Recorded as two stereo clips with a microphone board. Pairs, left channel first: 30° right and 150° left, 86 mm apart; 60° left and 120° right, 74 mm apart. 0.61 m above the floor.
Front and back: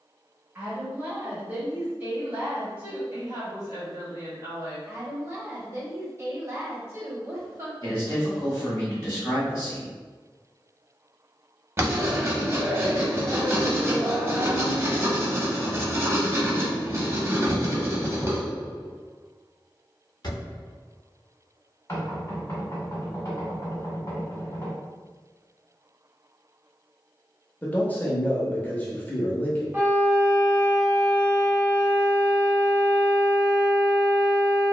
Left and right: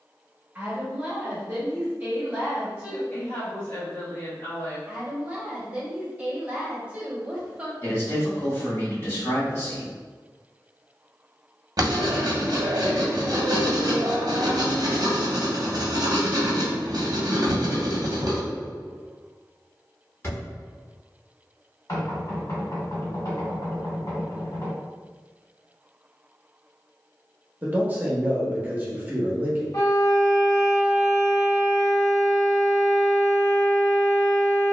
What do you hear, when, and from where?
0.6 s a woman speaking: 160° right, 0.7 m
3.1 s a woman speaking: 120° left, 1.2 m
4.9 s a woman speaking: straight behind, 0.8 m
7.8 s a man speaking: 20° left, 1.3 m
11.8 s writing: 150° right, 0.5 m
17.5 s a thud: 5° left, 0.8 m
21.9 s knocking: 25° left, 1.4 m
27.6 s a man speaking: 80° right, 0.6 m
29.7 s a violin: 90° left, 0.7 m